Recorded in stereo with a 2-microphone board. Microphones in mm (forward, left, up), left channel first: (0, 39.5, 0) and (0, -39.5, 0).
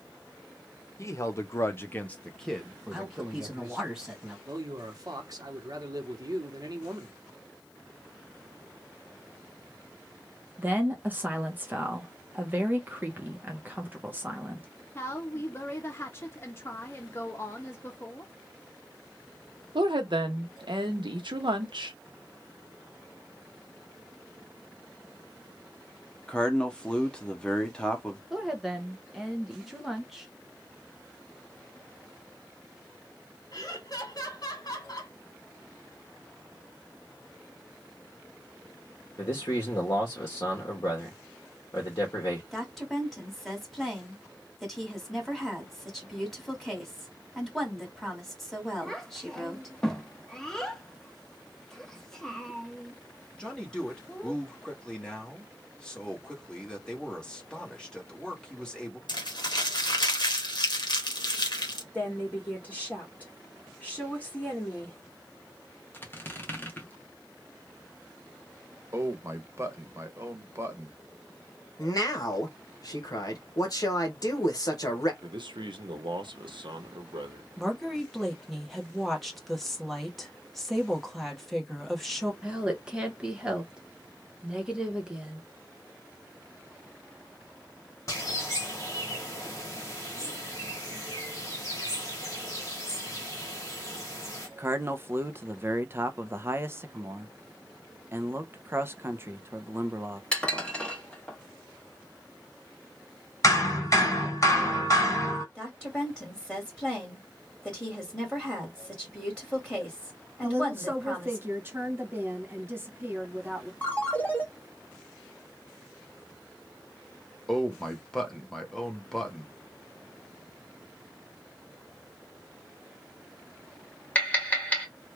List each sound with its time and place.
1.0 s a man speaking: 40° left (ahead or behind), 0.8 m; by 3.9 s 15° right (ahead or behind), 1.4 m
2.9 s a man speaking: 5° right (ahead or behind), 2 m
4.5 s a man speaking: 50° right (ahead or behind), 1.0 m
10.6 s a woman speaking: 25° right (ahead or behind), 0.9 m
14.9 s a woman speaking: 30° left (ahead or behind), 0.7 m
19.8 s a woman speaking: 75° right (ahead or behind), 1.0 m
26.3 s a man speaking: 10° left (ahead or behind), 0.8 m
28.3 s a woman speaking: 5° right (ahead or behind), 0.7 m
33.5 s laughter: 50° left (ahead or behind), 1.7 m
39.2 s a man speaking: 40° left (ahead or behind), 1.3 m
42.5 s a woman speaking: centre (ahead or behind), 1.9 m
48.8 s a child speaking: 5° left (ahead or behind), 1.0 m
53.3 s a man speaking: 10° left (ahead or behind), 1.6 m
59.1 s crumpling: 60° left (ahead or behind), 1.0 m
61.9 s a woman speaking: 20° left (ahead or behind), 1.6 m
65.9 s a squeak: 25° left (ahead or behind), 1.0 m
68.9 s a man speaking: 35° right (ahead or behind), 0.8 m
71.8 s a man speaking: 50° left (ahead or behind), 1.1 m
75.2 s a man speaking: 80° right, 1.0 m
77.6 s a woman speaking: centre (ahead or behind), 1.1 m
82.4 s a woman speaking: 10° right (ahead or behind), 1.2 m
88.1 s a bird: 40° left (ahead or behind), 1.5 m
94.6 s a man speaking: 30° right (ahead or behind), 0.6 m
100.3 s dishes clattering: 15° left (ahead or behind), 1.2 m
103.4 s hammering: 40° left (ahead or behind), 1.8 m
105.5 s a woman speaking: centre (ahead or behind), 1.8 m
110.4 s a woman speaking: 30° right (ahead or behind), 1.4 m
113.8 s a ringtone: 20° left (ahead or behind), 1.3 m
117.5 s a man speaking: 5° left (ahead or behind), 0.9 m
124.2 s tapping: 20° left (ahead or behind), 1.6 m